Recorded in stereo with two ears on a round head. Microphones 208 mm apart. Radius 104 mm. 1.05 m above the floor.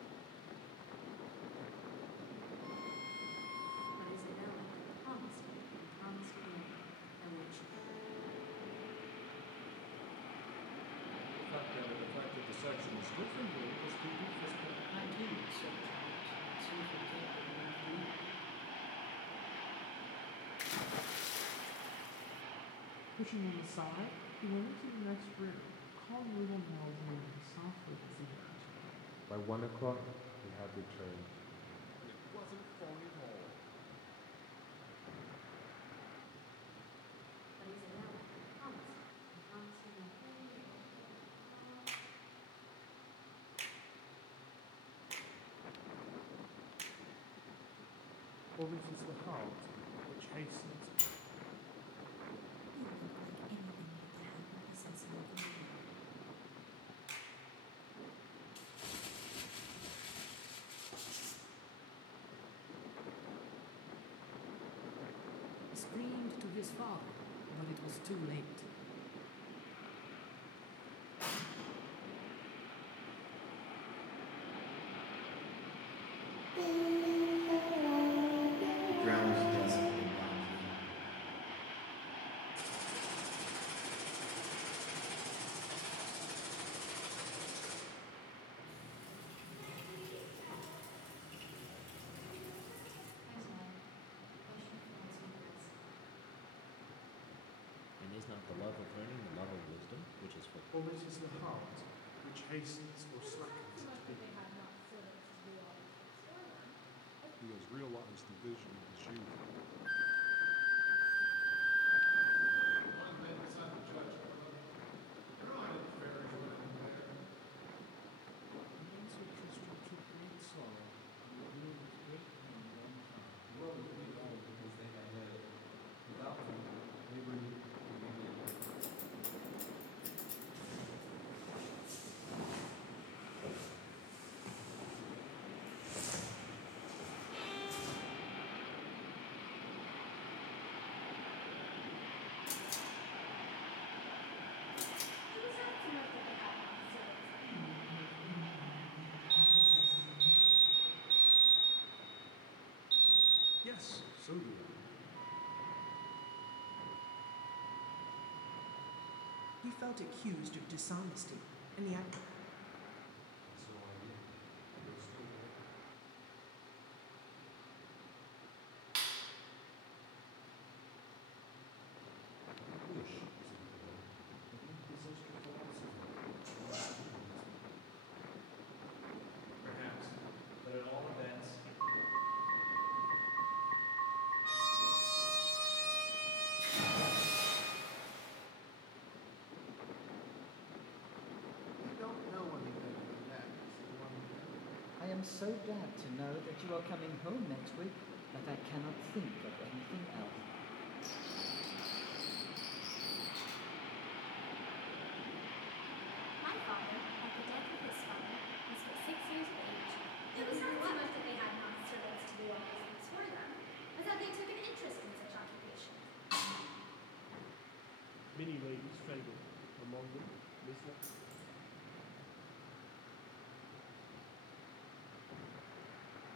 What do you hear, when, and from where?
2.6 s a violin: 20° left (ahead or behind), 2.5 m
4.0 s a woman speaking: 60° left (ahead or behind), 2 m
7.7 s a guitar: 85° right, 7.5 m
11.4 s a man speaking: 50° right (ahead or behind), 1.3 m
14.9 s a man speaking: 40° left (ahead or behind), 2 m
20.6 s a splash: 50° left (ahead or behind), 0.5 m
23.2 s a woman speaking: 70° left (ahead or behind), 0.8 m
29.3 s a man speaking: 10° left (ahead or behind), 0.7 m
32.0 s a man speaking: 25° left (ahead or behind), 0.8 m
37.6 s a woman speaking: 5° right (ahead or behind), 3 m
40.2 s a woman speaking: 80° right, 6 m
41.9 s a crack: 30° right (ahead or behind), 0.8 m
48.6 s a man speaking: 10° right (ahead or behind), 0.9 m
51.0 s a sliding door: 55° left (ahead or behind), 1.4 m
52.8 s a woman speaking: 80° right, 1.3 m
55.4 s a crack: 55° right (ahead or behind), 2.5 m
58.5 s crumpling: 20° left (ahead or behind), 0.9 m
60.9 s writing: 35° right (ahead or behind), 3.5 m
65.7 s a man speaking: 45° left (ahead or behind), 1.0 m
71.2 s an explosion: 10° left (ahead or behind), 1.0 m
76.5 s singing: 25° right (ahead or behind), 2 m
78.9 s a man speaking: 50° right (ahead or behind), 7.5 m
82.5 s typing on a keyboard: 10° right (ahead or behind), 6 m
88.7 s a running tap: 55° right (ahead or behind), 4 m
93.2 s a woman speaking: 35° right (ahead or behind), 6.5 m
98.0 s a man speaking: 30° left (ahead or behind), 0.7 m
100.7 s a man speaking: 70° left (ahead or behind), 2 m
103.2 s a woman speaking: 30° right (ahead or behind), 1.2 m
107.4 s a man speaking: centre (ahead or behind), 0.7 m
109.8 s a flute: 5° right (ahead or behind), 2.5 m
112.9 s a man speaking: 75° right (ahead or behind), 5 m
118.8 s a man speaking: 50° left (ahead or behind), 1.1 m
123.5 s a man speaking: 25° right (ahead or behind), 4.5 m
128.5 s scissors: 55° left (ahead or behind), 2.5 m
130.5 s footsteps: 50° right (ahead or behind), 7.5 m; by 138.0 s 20° left (ahead or behind), 3.5 m
137.3 s a violin: centre (ahead or behind), 0.8 m
142.5 s a camera shutter: 55° left (ahead or behind), 3.5 m
145.3 s a woman speaking: 45° left (ahead or behind), 2.5 m
147.4 s a woman speaking: 50° right (ahead or behind), 5 m
149.3 s a fire alarm: 70° right (ahead or behind), 4.5 m
153.6 s a man speaking: 45° left (ahead or behind), 1.3 m
155.1 s a flute: 50° right (ahead or behind), 2.5 m
159.6 s a woman speaking: 50° right (ahead or behind), 1.1 m
162.1 s chopping: 45° right (ahead or behind), 2.5 m
163.5 s a man speaking: 40° right (ahead or behind), 3.5 m
168.9 s a clap: 85° right, 1.6 m
172.6 s a man speaking: 20° left (ahead or behind), 1.5 m
176.4 s a zipper: 15° right (ahead or behind), 2 m
179.6 s a man speaking: 50° left (ahead or behind), 2.5 m
181.8 s an alarm: 75° right (ahead or behind), 1.4 m
184.4 s a trumpet: 65° right (ahead or behind), 6.5 m
186.6 s a splash: 50° right (ahead or behind), 5.5 m
191.8 s a man speaking: 5° left (ahead or behind), 2 m
195.0 s a man speaking: 5° right (ahead or behind), 0.9 m
201.0 s cutlery clinking: 45° left (ahead or behind), 3 m
206.4 s a woman speaking: 75° left (ahead or behind), 1.7 m
210.3 s a woman speaking: 55° right (ahead or behind), 3 m
216.3 s a snare drum: 40° left (ahead or behind), 5.5 m
218.3 s a man speaking: 20° left (ahead or behind), 0.7 m
221.0 s keys jangling: 45° right (ahead or behind), 2.5 m